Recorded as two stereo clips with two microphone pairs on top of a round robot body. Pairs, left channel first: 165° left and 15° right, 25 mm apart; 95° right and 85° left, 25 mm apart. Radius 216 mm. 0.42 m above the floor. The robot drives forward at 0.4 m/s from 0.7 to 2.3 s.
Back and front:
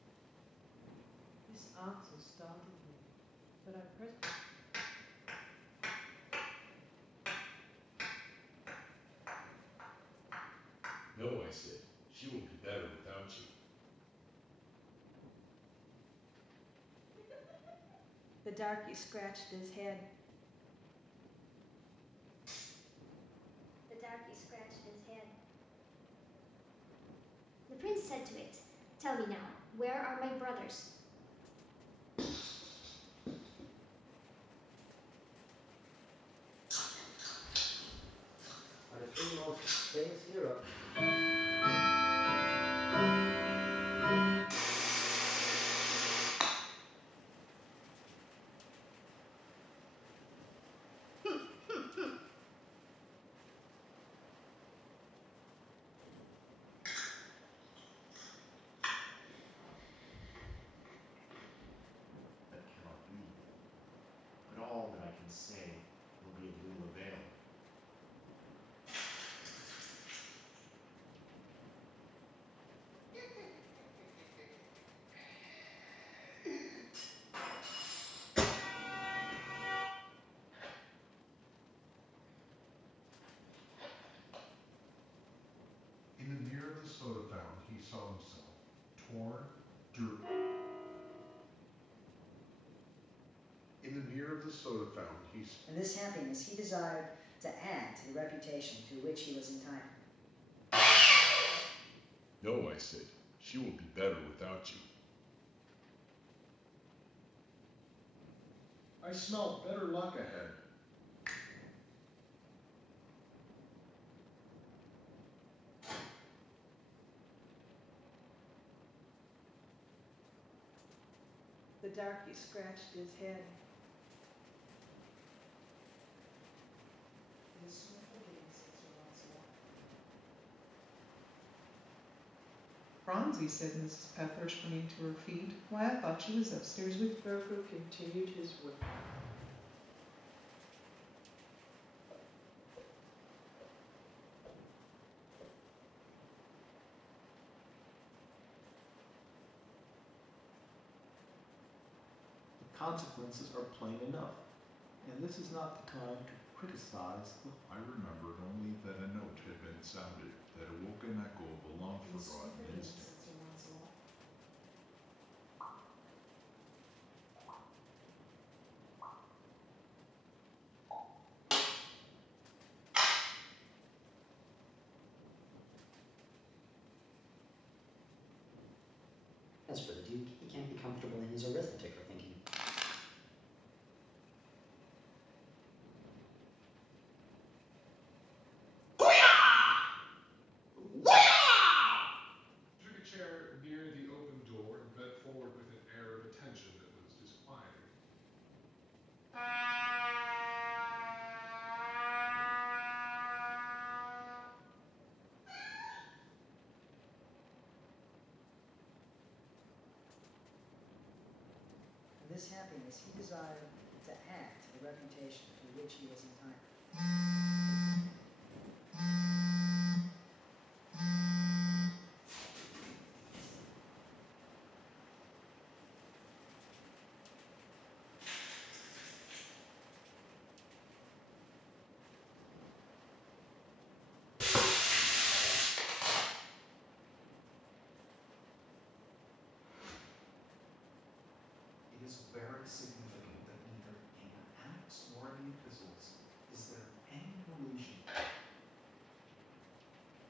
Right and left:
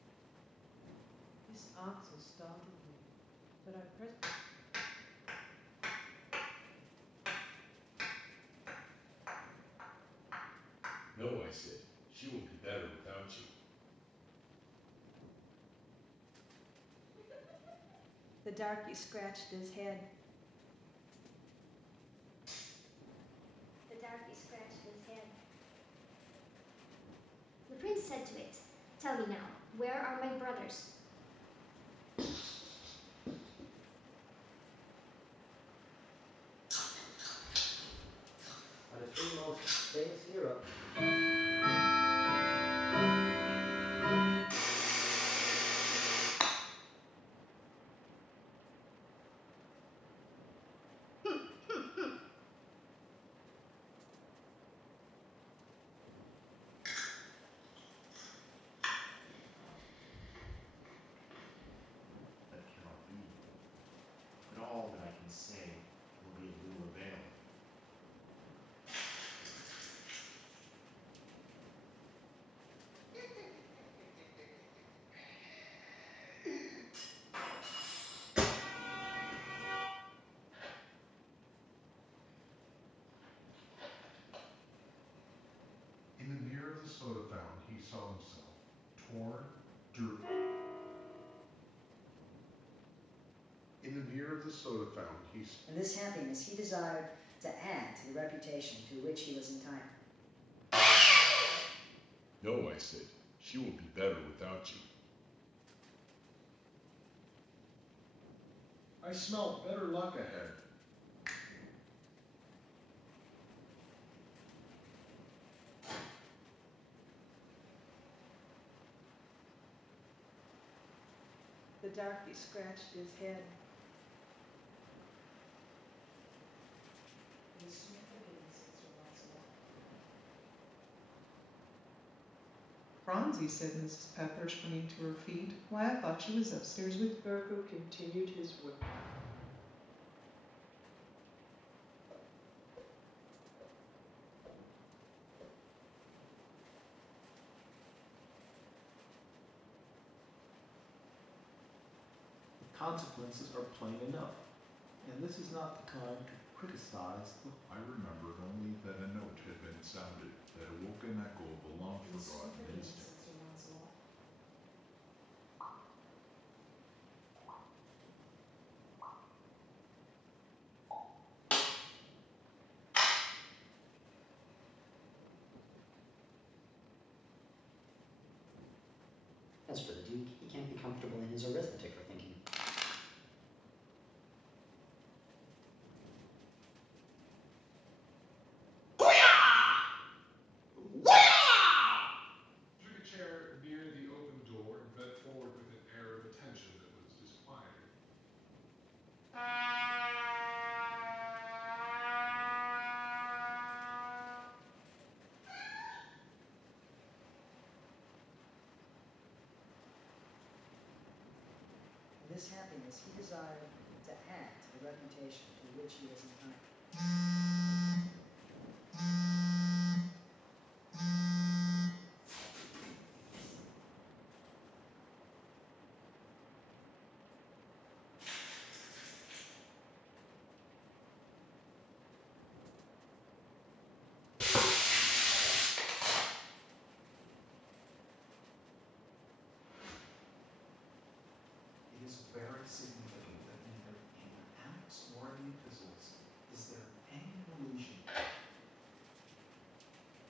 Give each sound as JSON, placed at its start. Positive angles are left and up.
{"t": 1.5, "sound": "a woman speaking", "azimuth_deg": -10, "distance_m": 1.1}
{"t": 4.2, "sound": "hammering", "azimuth_deg": 155, "distance_m": 2.0}
{"t": 11.2, "sound": "a man speaking", "azimuth_deg": -120, "distance_m": 1.3}
{"t": 17.1, "sound": "a giggle", "azimuth_deg": 170, "distance_m": 2.0}
{"t": 18.4, "sound": "a woman speaking", "azimuth_deg": -170, "distance_m": 0.8}
{"t": 22.5, "sound": "a dropped coin", "azimuth_deg": -170, "distance_m": 1.8}
{"t": 23.9, "sound": "a woman speaking", "azimuth_deg": -160, "distance_m": 1.3}
{"t": 27.7, "sound": "a woman speaking", "azimuth_deg": -125, "distance_m": 1.0}
{"t": 32.2, "sound": "writing", "azimuth_deg": 120, "distance_m": 1.0}
{"t": 36.7, "sound": "chewing", "azimuth_deg": 165, "distance_m": 1.9}
{"t": 38.9, "sound": "a man speaking", "azimuth_deg": -145, "distance_m": 2.0}
{"t": 40.6, "sound": "ticking", "azimuth_deg": 135, "distance_m": 2.0}
{"t": 44.5, "sound": "a buzzer", "azimuth_deg": -125, "distance_m": 1.1}
{"t": 46.4, "sound": "breaking glass", "azimuth_deg": -80, "distance_m": 0.7}
{"t": 51.2, "sound": "laughter", "azimuth_deg": -50, "distance_m": 0.8}
{"t": 56.9, "sound": "chewing", "azimuth_deg": -170, "distance_m": 1.1}
{"t": 62.5, "sound": "a man speaking", "azimuth_deg": 145, "distance_m": 1.7}
{"t": 68.9, "sound": "crumpling", "azimuth_deg": -145, "distance_m": 1.8}
{"t": 73.1, "sound": "laughter", "azimuth_deg": -175, "distance_m": 1.5}
{"t": 76.9, "sound": "a clunk", "azimuth_deg": -160, "distance_m": 1.6}
{"t": 78.4, "sound": "an alarm", "azimuth_deg": 110, "distance_m": 1.3}
{"t": 80.5, "sound": "tearing paper", "azimuth_deg": 140, "distance_m": 1.6}
{"t": 86.2, "sound": "a man speaking", "azimuth_deg": -130, "distance_m": 2.5}
{"t": 90.2, "sound": "a piano", "azimuth_deg": -80, "distance_m": 0.7}
{"t": 93.8, "sound": "a man speaking", "azimuth_deg": 155, "distance_m": 1.3}
{"t": 95.7, "sound": "a man speaking", "azimuth_deg": 160, "distance_m": 1.2}
{"t": 100.7, "sound": "sawing", "azimuth_deg": -175, "distance_m": 0.8}
{"t": 102.4, "sound": "a man speaking", "azimuth_deg": 120, "distance_m": 0.7}
{"t": 109.0, "sound": "a man speaking", "azimuth_deg": 140, "distance_m": 1.2}
{"t": 111.3, "sound": "a finger snap", "azimuth_deg": 165, "distance_m": 0.8}
{"t": 115.8, "sound": "a microwave", "azimuth_deg": -160, "distance_m": 2.0}
{"t": 121.8, "sound": "a woman speaking", "azimuth_deg": -150, "distance_m": 1.0}
{"t": 127.5, "sound": "a woman speaking", "azimuth_deg": 150, "distance_m": 2.5}
{"t": 133.1, "sound": "a woman speaking", "azimuth_deg": -60, "distance_m": 1.1}
{"t": 137.2, "sound": "a woman speaking", "azimuth_deg": 165, "distance_m": 1.2}
{"t": 138.8, "sound": "an explosion", "azimuth_deg": -125, "distance_m": 0.7}
{"t": 142.1, "sound": "a whoosh", "azimuth_deg": 145, "distance_m": 1.0}
{"t": 152.6, "sound": "a man speaking", "azimuth_deg": 120, "distance_m": 1.2}
{"t": 157.7, "sound": "a man speaking", "azimuth_deg": 120, "distance_m": 1.1}
{"t": 162.1, "sound": "a woman speaking", "azimuth_deg": -170, "distance_m": 1.5}
{"t": 165.6, "sound": "a pop", "azimuth_deg": -145, "distance_m": 0.8}
{"t": 171.5, "sound": "a snare drum", "azimuth_deg": -95, "distance_m": 0.8}
{"t": 172.9, "sound": "a camera shutter", "azimuth_deg": -85, "distance_m": 0.6}
{"t": 179.7, "sound": "a man speaking", "azimuth_deg": -135, "distance_m": 1.4}
{"t": 182.5, "sound": "a pop", "azimuth_deg": 5, "distance_m": 0.7}
{"t": 189.0, "sound": "a shout", "azimuth_deg": -165, "distance_m": 1.1}
{"t": 192.8, "sound": "a man speaking", "azimuth_deg": -130, "distance_m": 2.0}
{"t": 199.3, "sound": "a trumpet", "azimuth_deg": -120, "distance_m": 1.6}
{"t": 205.5, "sound": "a cat meowing", "azimuth_deg": -125, "distance_m": 1.1}
{"t": 212.2, "sound": "a man speaking", "azimuth_deg": 125, "distance_m": 1.0}
{"t": 216.9, "sound": "a phone buzzing", "azimuth_deg": -15, "distance_m": 0.7}
{"t": 222.0, "sound": "tape being pulled", "azimuth_deg": -160, "distance_m": 2.0}
{"t": 228.2, "sound": "crumpling", "azimuth_deg": 160, "distance_m": 1.5}
{"t": 234.4, "sound": "frying", "azimuth_deg": -145, "distance_m": 0.8}
{"t": 235.8, "sound": "a crack", "azimuth_deg": -170, "distance_m": 1.0}
{"t": 239.6, "sound": "a whoosh", "azimuth_deg": -140, "distance_m": 1.5}
{"t": 241.9, "sound": "a man speaking", "azimuth_deg": 150, "distance_m": 1.7}
{"t": 248.1, "sound": "tearing paper", "azimuth_deg": -90, "distance_m": 1.0}